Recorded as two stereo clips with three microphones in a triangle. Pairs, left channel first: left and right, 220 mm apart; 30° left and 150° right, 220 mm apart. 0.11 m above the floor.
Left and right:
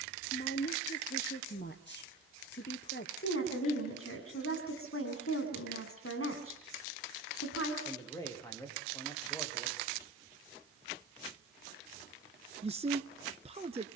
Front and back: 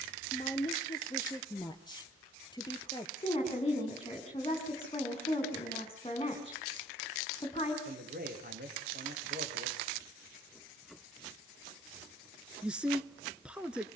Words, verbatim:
My mistress wishes much to be present. Seen at the Leaning Church, a rustic swain hailed me and asked for a match. The pipe... From the grave, Heinrich, or next door to it. You see, politics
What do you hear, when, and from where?
0.3 s a woman speaking: 95° left, 2.0 m
3.2 s a woman speaking: 95° left, 8 m
7.8 s a man speaking: 165° left, 6 m
12.6 s a man speaking: 70° right, 1.4 m